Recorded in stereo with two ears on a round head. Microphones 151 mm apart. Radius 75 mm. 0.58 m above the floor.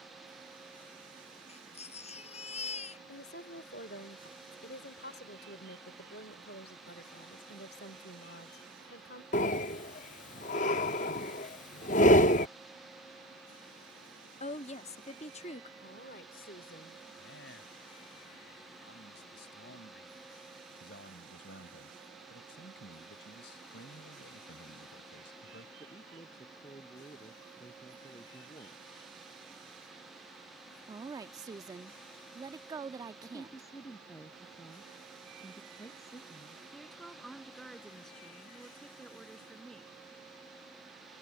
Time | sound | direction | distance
1.5 | a baby crying | 40° left (ahead or behind) | ?
3.1 | a woman speaking | 65° left (ahead or behind) | ?
9.3 | breathing | 45° left (ahead or behind) | ?
14.4 | a woman speaking | 40° left (ahead or behind) | ?
15.8 | a woman speaking | 55° left (ahead or behind) | ?
17.2 | a man speaking | 75° left (ahead or behind) | ?
20.8 | a man speaking | 75° left (ahead or behind) | ?
25.8 | a man speaking | 25° left (ahead or behind) | ?
30.9 | a woman speaking | 20° right (ahead or behind) | ?
33.2 | a woman speaking | 20° left (ahead or behind) | ?
36.7 | a woman speaking | 5° left (ahead or behind) | ?